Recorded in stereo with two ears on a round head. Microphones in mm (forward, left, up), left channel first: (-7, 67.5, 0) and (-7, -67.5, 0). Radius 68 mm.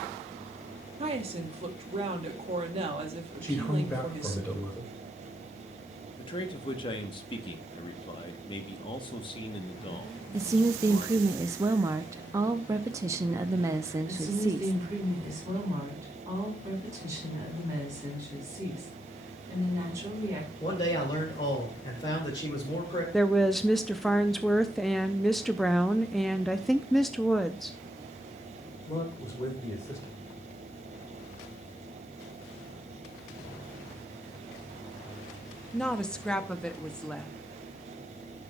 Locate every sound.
1.0 s a woman speaking: 40° right (ahead or behind), 1.4 m
3.4 s a man speaking: 10° left (ahead or behind), 2.5 m
6.2 s a man speaking: 35° left (ahead or behind), 1.0 m
10.3 s a woman speaking: 20° right (ahead or behind), 0.5 m
14.1 s a woman speaking: 20° right (ahead or behind), 5 m
20.6 s a man speaking: 35° left (ahead or behind), 2.5 m
23.1 s a woman speaking: centre (ahead or behind), 0.5 m
28.9 s a man speaking: 20° left (ahead or behind), 3 m
35.7 s a woman speaking: 5° left (ahead or behind), 0.7 m